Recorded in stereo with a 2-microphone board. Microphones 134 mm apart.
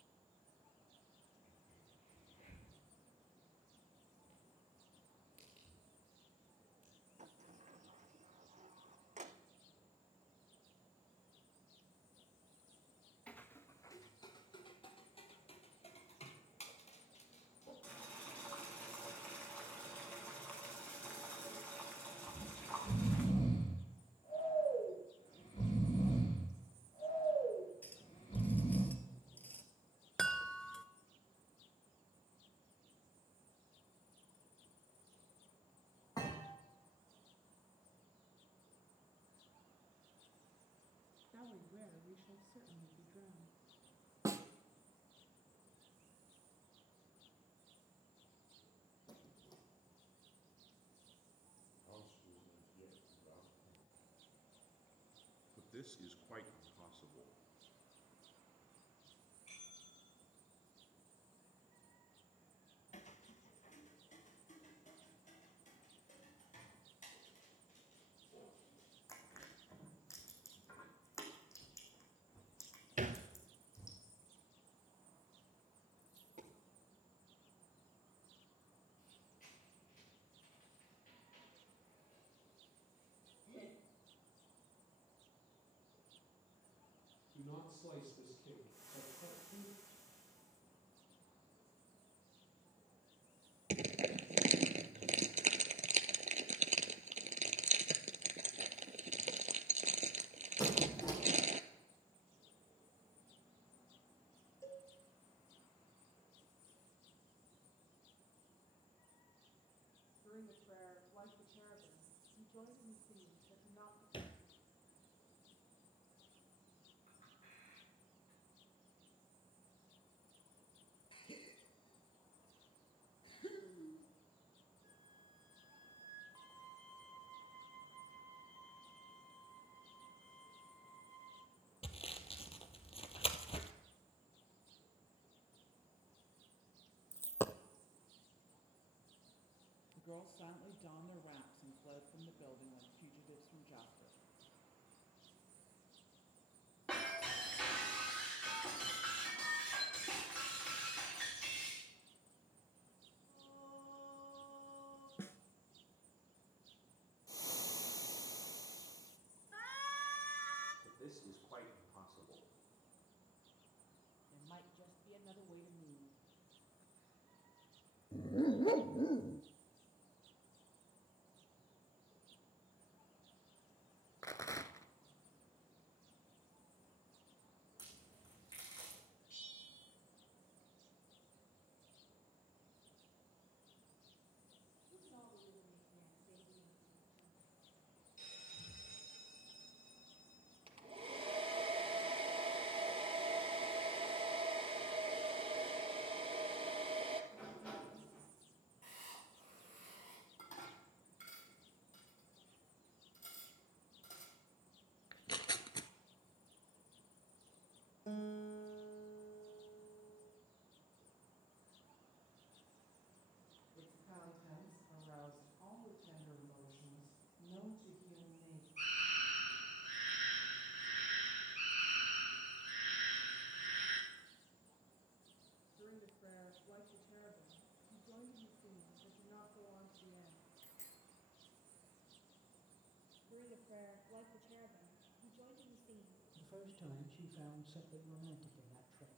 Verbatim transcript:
Going where we shall certainly be drowned. But this is quite impossible. Do not slice this cake, but cut through. During the prayer, like the cherubim, he joined in the singing that did not protect. The girls silently donned their wraps and fled from the building like fugitives from Jasper. But this is quite impossible. There might just be another way to move. Its contents aroused all the tender emotions known to human nature. During the prayer, like the cherubim, he joined in the singing that did not go on to the end. During the prayer, like the cherubim, he joined in the singing. For the first time, she found something romantic in that trick.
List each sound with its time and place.
1.4 s a crack: 65° left (ahead or behind), 7 m
7.2 s a sliding door: 60° right (ahead or behind), 1.1 m
13.3 s footsteps: 10° left (ahead or behind), 1.2 m; by 17.7 s 60° left (ahead or behind), 3.5 m
17.8 s boiling: 10° left (ahead or behind), 6.5 m
22.3 s snoring: 60° left (ahead or behind), 7.5 m
27.8 s a clink: 15° left (ahead or behind), 1.4 m
30.2 s a chime: 5° left (ahead or behind), 1.0 m
36.2 s a thud: 30° left (ahead or behind), 8 m
41.3 s a woman speaking: 10° right (ahead or behind), 1.6 m
44.2 s a snare drum: 25° right (ahead or behind), 1.0 m
49.1 s a squeak: 30° left (ahead or behind), 3.5 m
51.8 s a man speaking: 55° left (ahead or behind), 9.5 m
55.6 s a man speaking: 5° left (ahead or behind), 1.7 m
59.5 s a bell: 55° left (ahead or behind), 10 m
62.9 s footsteps: 60° left (ahead or behind), 1.0 m; by 69.5 s 70° left (ahead or behind), 9.5 m
69.1 s crushing: 20° left (ahead or behind), 4 m
73.0 s a thud: 80° right, 2 m
76.0 s a dropped coin: 75° right (ahead or behind), 3 m
79.0 s a squeak: 80° left, 9.5 m
83.5 s laughter: 35° left (ahead or behind), 7 m
87.3 s a man speaking: 75° left (ahead or behind), 9 m
88.7 s frying: 25° left (ahead or behind), 2 m
93.7 s crushing: 65° right (ahead or behind), 0.8 m
100.6 s a squeak: 30° left (ahead or behind), 7.5 m
104.6 s a cowbell: 20° left (ahead or behind), 3 m
110.2 s a woman speaking: 35° left (ahead or behind), 4 m
114.1 s a thud: 40° left (ahead or behind), 1.2 m
117.1 s a clink: 70° left (ahead or behind), 7 m
121.1 s a gasp: 40° left (ahead or behind), 1.5 m
124.8 s a flute: 35° right (ahead or behind), 2.5 m
126.3 s a violin: 10° left (ahead or behind), 8.5 m
131.8 s sawing: 45° left (ahead or behind), 1.2 m
137.1 s a dropped coin: 20° left (ahead or behind), 0.5 m
140.0 s a woman speaking: 45° left (ahead or behind), 1.7 m
146.9 s breaking glass: 5° left (ahead or behind), 8.5 m
153.3 s singing: 70° left (ahead or behind), 5 m
155.2 s a snare drum: 20° left (ahead or behind), 0.7 m
157.3 s frying: 30° left (ahead or behind), 0.5 m
159.5 s a shout: 15° left (ahead or behind), 1.4 m
160.8 s a man speaking: 25° left (ahead or behind), 5.5 m
164.3 s a woman speaking: 35° left (ahead or behind), 2 m
168.1 s a dog barking: 40° left (ahead or behind), 0.6 m
174.2 s a rattle: 25° left (ahead or behind), 0.6 m
177.8 s a crack: 30° left (ahead or behind), 8.5 m
179.3 s a bell: 80° left, 7.5 m
184.9 s a woman speaking: 65° left (ahead or behind), 9.5 m
188.2 s a bell: 75° left (ahead or behind), 2.5 m
190.7 s a hair dryer: 45° right (ahead or behind), 2 m
197.3 s a sliding door: 10° left (ahead or behind), 7.5 m
198.8 s writing: 75° left (ahead or behind), 7 m
200.4 s dishes clattering: 70° left (ahead or behind), 3 m
205.1 s tearing paper: 35° left (ahead or behind), 0.6 m
208.1 s a guitar: 65° left (ahead or behind), 3 m
213.8 s a woman speaking: 35° left (ahead or behind), 5.5 m
218.8 s a scream: 60° left (ahead or behind), 9 m
225.8 s a woman speaking: 35° left (ahead or behind), 1.8 m
230.6 s a bicycle bell: 60° left (ahead or behind), 4 m
233.3 s a woman speaking: 60° right (ahead or behind), 3 m
236.3 s a man speaking: centre (ahead or behind), 4.5 m